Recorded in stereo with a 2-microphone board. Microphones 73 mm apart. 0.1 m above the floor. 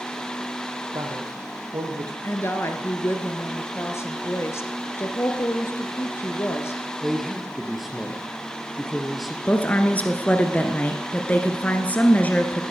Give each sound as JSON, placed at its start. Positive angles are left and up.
{"t": 0.9, "sound": "a man speaking", "side_deg": -60, "distance_m": 3.0}
{"t": 2.2, "sound": "a woman speaking", "side_deg": 40, "distance_m": 1.5}
{"t": 7.0, "sound": "a man speaking", "side_deg": 0, "distance_m": 2.5}
{"t": 9.5, "sound": "a woman speaking", "side_deg": 20, "distance_m": 1.2}